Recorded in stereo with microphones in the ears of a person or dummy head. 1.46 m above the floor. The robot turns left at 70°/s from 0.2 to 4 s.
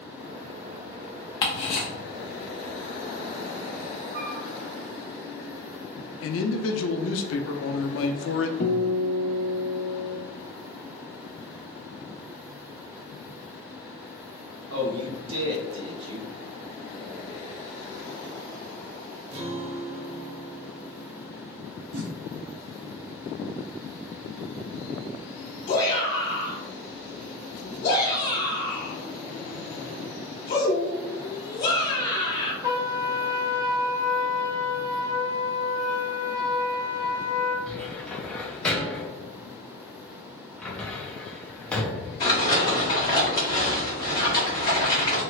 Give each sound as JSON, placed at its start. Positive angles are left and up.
{"t": 1.4, "sound": "ticking", "side_deg": 30, "distance_m": 0.6}
{"t": 4.1, "sound": "a flute", "side_deg": -50, "distance_m": 0.7}
{"t": 6.2, "sound": "a man speaking", "side_deg": 65, "distance_m": 0.5}
{"t": 8.6, "sound": "a guitar", "side_deg": 60, "distance_m": 0.7}
{"t": 14.7, "sound": "a man speaking", "side_deg": -85, "distance_m": 0.8}
{"t": 19.3, "sound": "a guitar", "side_deg": -35, "distance_m": 0.7}
{"t": 21.9, "sound": "a whoosh", "side_deg": -75, "distance_m": 0.6}
{"t": 25.7, "sound": "a shout", "side_deg": 50, "distance_m": 1.1}
{"t": 32.6, "sound": "a trumpet", "side_deg": -15, "distance_m": 0.8}
{"t": 37.7, "sound": "a cupboard door", "side_deg": 5, "distance_m": 0.6}
{"t": 42.2, "sound": "crumpling", "side_deg": 30, "distance_m": 1.6}